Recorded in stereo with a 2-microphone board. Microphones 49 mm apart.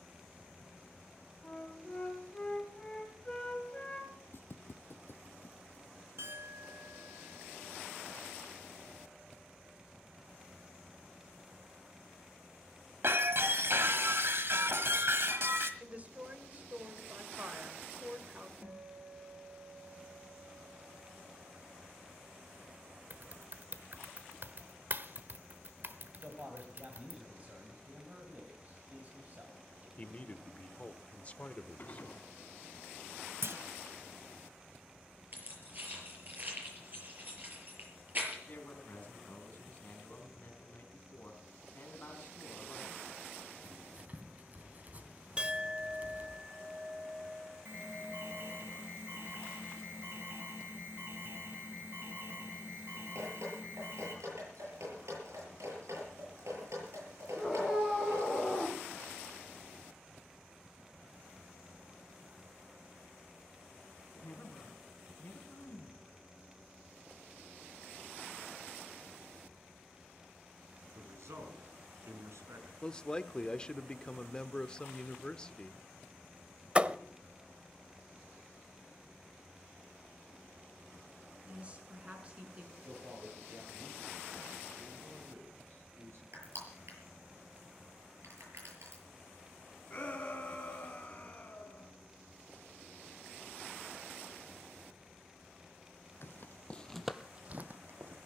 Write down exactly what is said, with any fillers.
So, Father, as the Japanese are concerned, the Emperor lives, is himself. He needed to be whole, in spite of himself. There were present relatives in Angelo and the night before, and about a score of others. Most likely, I should have become a member of some university. Yes, perhaps he picked the father of the Japanese.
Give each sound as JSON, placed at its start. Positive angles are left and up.
{"t": 1.4, "sound": "a flute", "side_deg": 15, "distance_m": 2.5}
{"t": 4.3, "sound": "footsteps", "side_deg": 55, "distance_m": 0.7}
{"t": 6.2, "sound": "a clink", "side_deg": -60, "distance_m": 3.5}
{"t": 13.0, "sound": "breaking glass", "side_deg": -55, "distance_m": 1.6}
{"t": 15.8, "sound": "a woman speaking", "side_deg": -35, "distance_m": 2.0}
{"t": 18.6, "sound": "a guitar", "side_deg": -60, "distance_m": 3.0}
{"t": 23.1, "sound": "typing on a keyboard", "side_deg": -50, "distance_m": 1.3}
{"t": 26.2, "sound": "a man speaking", "side_deg": -35, "distance_m": 2.0}
{"t": 30.0, "sound": "a man speaking", "side_deg": 30, "distance_m": 1.0}
{"t": 31.8, "sound": "a gunshot", "side_deg": 40, "distance_m": 3.0}
{"t": 33.4, "sound": "a clunk", "side_deg": -65, "distance_m": 1.3}
{"t": 35.3, "sound": "keys jangling", "side_deg": -40, "distance_m": 6.5}
{"t": 38.5, "sound": "a man speaking", "side_deg": 35, "distance_m": 4.0}
{"t": 43.6, "sound": "writing", "side_deg": -35, "distance_m": 2.5}
{"t": 45.4, "sound": "a clink", "side_deg": -20, "distance_m": 0.9}
{"t": 47.6, "sound": "an alarm", "side_deg": -55, "distance_m": 4.0}
{"t": 53.1, "sound": "dripping", "side_deg": -75, "distance_m": 9.0}
{"t": 57.4, "sound": "a scream", "side_deg": -5, "distance_m": 6.0}
{"t": 64.2, "sound": "a woman speaking", "side_deg": 60, "distance_m": 3.5}
{"t": 70.9, "sound": "a man speaking", "side_deg": -70, "distance_m": 4.0}
{"t": 72.8, "sound": "a man speaking", "side_deg": 20, "distance_m": 0.7}
{"t": 76.8, "sound": "a thud", "side_deg": -25, "distance_m": 0.5}
{"t": 81.5, "sound": "a woman speaking", "side_deg": -25, "distance_m": 4.5}
{"t": 82.8, "sound": "a man speaking", "side_deg": -60, "distance_m": 9.5}
{"t": 86.3, "sound": "crushing", "side_deg": -60, "distance_m": 7.0}
{"t": 89.9, "sound": "a shout", "side_deg": 30, "distance_m": 5.0}
{"t": 96.2, "sound": "footsteps", "side_deg": 55, "distance_m": 0.9}